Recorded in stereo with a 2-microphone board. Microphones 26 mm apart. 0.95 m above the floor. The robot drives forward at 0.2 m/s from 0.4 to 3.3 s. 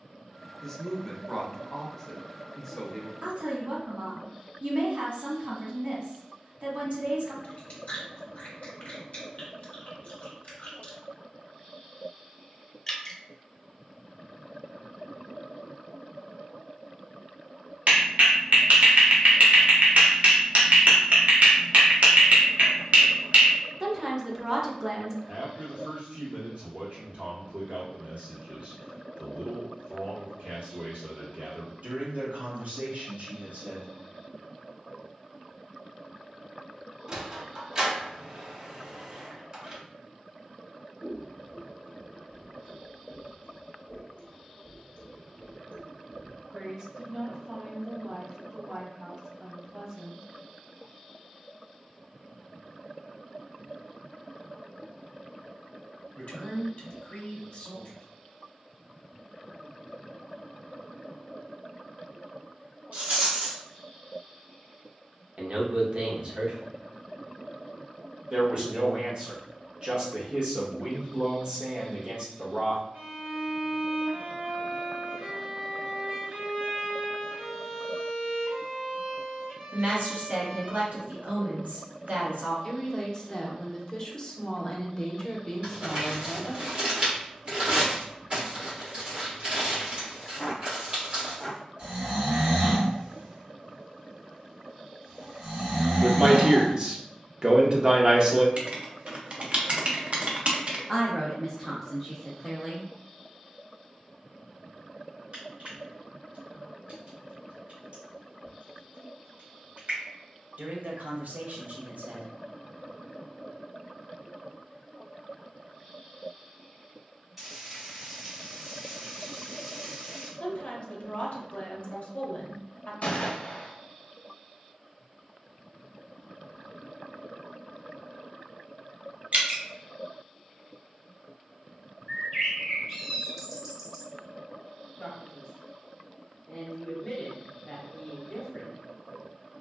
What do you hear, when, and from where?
0.6 s a woman speaking: 15° left (ahead or behind), 0.5 m; by 3.1 s 10° left (ahead or behind), 0.8 m
3.2 s a woman speaking: 45° right (ahead or behind), 1.0 m
7.4 s chewing: 55° left (ahead or behind), 0.9 m
12.9 s dripping: 25° left (ahead or behind), 0.6 m
17.9 s a clap: 55° right (ahead or behind), 0.7 m
23.8 s a woman speaking: 15° right (ahead or behind), 0.5 m
25.3 s a man speaking: 50° right (ahead or behind), 1.9 m
31.8 s a man speaking: 75° right (ahead or behind), 1.7 m
37.1 s a sliding door: 30° right (ahead or behind), 0.6 m
41.0 s scissors: 45° left (ahead or behind), 0.8 m
46.5 s a woman speaking: 25° right (ahead or behind), 0.6 m
56.1 s a man speaking: 50° left (ahead or behind), 1.2 m
62.9 s a rattle: 80° right, 1.5 m
65.4 s a man speaking: 45° right (ahead or behind), 0.8 m
68.3 s a man speaking: 35° right (ahead or behind), 1.0 m
72.9 s a violin: 35° right (ahead or behind), 1.1 m
79.7 s a woman speaking: 75° right (ahead or behind), 1.5 m
82.6 s a woman speaking: 30° left (ahead or behind), 0.6 m
85.6 s crumpling: 45° right (ahead or behind), 1.6 m
90.4 s footsteps: centre (ahead or behind), 1.5 m; by 91.6 s 40° left (ahead or behind), 1.1 m
91.8 s snoring: 40° right (ahead or behind), 1.3 m
96.0 s a man speaking: 30° right (ahead or behind), 0.7 m
98.6 s writing: 45° right (ahead or behind), 0.5 m
100.9 s a woman speaking: centre (ahead or behind), 0.5 m
105.3 s crushing: 50° right (ahead or behind), 1.8 m
110.6 s a man speaking: 75° right (ahead or behind), 0.7 m
117.4 s frying: 15° right (ahead or behind), 1.5 m
120.4 s a woman speaking: 55° left (ahead or behind), 0.7 m
123.0 s a gunshot: 60° left (ahead or behind), 0.6 m
129.3 s dripping: 50° right (ahead or behind), 0.6 m
132.1 s a bird: 10° right (ahead or behind), 1.6 m
135.0 s a man speaking: 15° left (ahead or behind), 1.0 m